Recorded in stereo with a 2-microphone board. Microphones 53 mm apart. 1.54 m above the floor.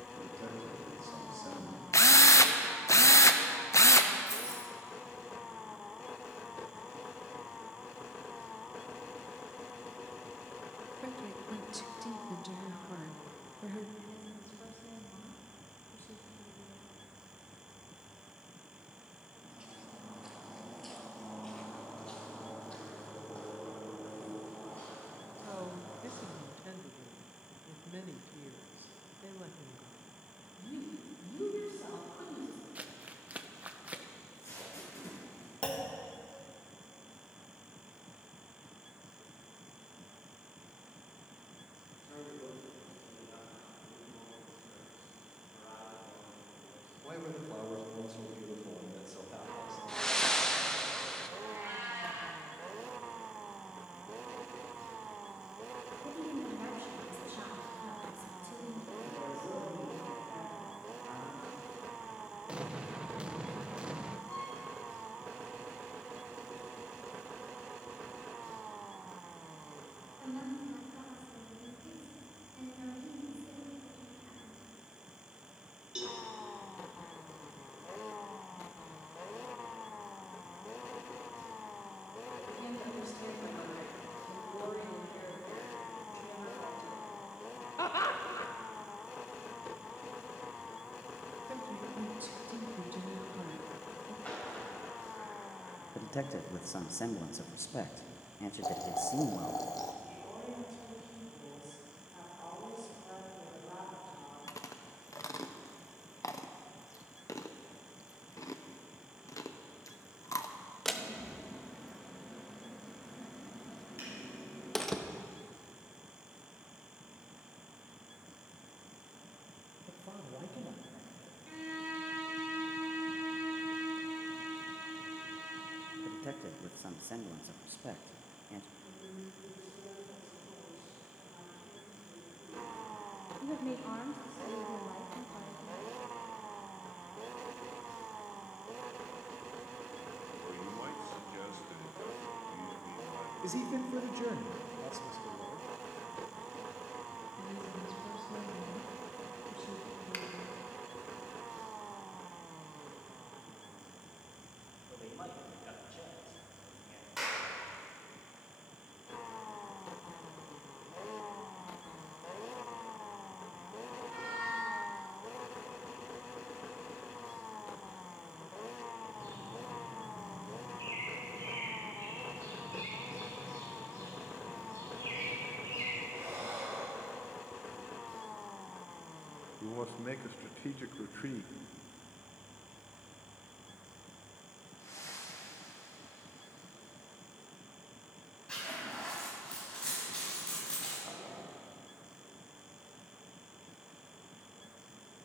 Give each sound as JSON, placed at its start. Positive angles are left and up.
{"t": 0.1, "sound": "a man speaking", "side_deg": -70, "distance_m": 3.0}
{"t": 1.9, "sound": "a drill", "side_deg": 60, "distance_m": 0.7}
{"t": 4.3, "sound": "keys jangling", "side_deg": 65, "distance_m": 4.0}
{"t": 11.0, "sound": "a woman speaking", "side_deg": 0, "distance_m": 0.9}
{"t": 14.0, "sound": "a woman speaking", "side_deg": 40, "distance_m": 2.0}
{"t": 19.4, "sound": "footsteps", "side_deg": -20, "distance_m": 1.8}
{"t": 25.4, "sound": "a woman speaking", "side_deg": -35, "distance_m": 0.7}
{"t": 30.6, "sound": "a woman speaking", "side_deg": 70, "distance_m": 2.5}
{"t": 32.8, "sound": "crumpling", "side_deg": -25, "distance_m": 0.8}
{"t": 34.1, "sound": "tape being pulled", "side_deg": 55, "distance_m": 5.5}
{"t": 35.6, "sound": "a clunk", "side_deg": 20, "distance_m": 1.7}
{"t": 41.9, "sound": "a man speaking", "side_deg": 80, "distance_m": 4.5}
{"t": 47.0, "sound": "a man speaking", "side_deg": -10, "distance_m": 2.5}
{"t": 49.9, "sound": "breathing", "side_deg": 10, "distance_m": 0.8}
{"t": 51.4, "sound": "a cat meowing", "side_deg": -45, "distance_m": 4.5}
{"t": 56.0, "sound": "a woman speaking", "side_deg": -40, "distance_m": 2.5}
{"t": 59.0, "sound": "a man speaking", "side_deg": -20, "distance_m": 3.5}
{"t": 62.5, "sound": "an explosion", "side_deg": -20, "distance_m": 0.5}
{"t": 64.3, "sound": "a violin", "side_deg": 30, "distance_m": 6.5}
{"t": 70.2, "sound": "a woman speaking", "side_deg": -15, "distance_m": 6.5}
{"t": 76.0, "sound": "a cowbell", "side_deg": -15, "distance_m": 2.0}
{"t": 82.4, "sound": "a woman speaking", "side_deg": 85, "distance_m": 3.0}
{"t": 87.8, "sound": "laughter", "side_deg": 70, "distance_m": 0.9}
{"t": 91.5, "sound": "a woman speaking", "side_deg": -35, "distance_m": 1.7}
{"t": 94.2, "sound": "a dropped coin", "side_deg": 25, "distance_m": 4.5}
{"t": 96.0, "sound": "a man speaking", "side_deg": 50, "distance_m": 0.6}
{"t": 98.6, "sound": "boiling", "side_deg": 85, "distance_m": 0.7}
{"t": 100.0, "sound": "a woman speaking", "side_deg": -5, "distance_m": 5.5}
{"t": 104.5, "sound": "chewing", "side_deg": 70, "distance_m": 0.7}
{"t": 110.8, "sound": "a door slam", "side_deg": 5, "distance_m": 0.9}
{"t": 114.0, "sound": "a finger snap", "side_deg": -45, "distance_m": 5.0}
{"t": 119.8, "sound": "a man speaking", "side_deg": -55, "distance_m": 1.6}
{"t": 121.5, "sound": "a violin", "side_deg": -30, "distance_m": 2.0}
{"t": 126.0, "sound": "a man speaking", "side_deg": -35, "distance_m": 0.6}
{"t": 128.8, "sound": "a woman speaking", "side_deg": -50, "distance_m": 5.5}
{"t": 133.4, "sound": "a woman speaking", "side_deg": 30, "distance_m": 0.7}
{"t": 140.4, "sound": "a man speaking", "side_deg": -55, "distance_m": 0.9}
{"t": 143.4, "sound": "a man speaking", "side_deg": -60, "distance_m": 1.0}
{"t": 147.4, "sound": "a woman speaking", "side_deg": -15, "distance_m": 1.9}
{"t": 150.1, "sound": "a finger snap", "side_deg": 40, "distance_m": 1.0}
{"t": 154.9, "sound": "a man speaking", "side_deg": 20, "distance_m": 2.5}
{"t": 157.2, "sound": "a clap", "side_deg": -5, "distance_m": 4.5}
{"t": 163.9, "sound": "a squeak", "side_deg": -20, "distance_m": 5.5}
{"t": 169.1, "sound": "a bird", "side_deg": 65, "distance_m": 4.0}
{"t": 176.1, "sound": "breathing", "side_deg": -55, "distance_m": 3.0}
{"t": 179.6, "sound": "a man speaking", "side_deg": 35, "distance_m": 0.6}
{"t": 184.8, "sound": "breathing", "side_deg": 60, "distance_m": 1.2}
{"t": 188.5, "sound": "a zipper", "side_deg": 15, "distance_m": 6.0}
{"t": 191.0, "sound": "boiling", "side_deg": -35, "distance_m": 1.5}